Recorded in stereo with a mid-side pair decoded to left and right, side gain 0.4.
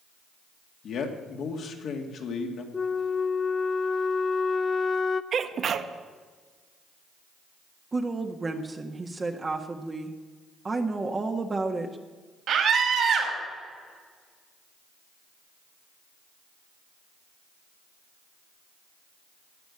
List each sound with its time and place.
0.8 s a man speaking: 65° left, 2.5 m
2.7 s a flute: 40° left, 0.6 m
5.3 s a sneeze: 55° right, 1.2 m
7.9 s a woman speaking: 35° right, 1.5 m
12.5 s a scream: 70° right, 5 m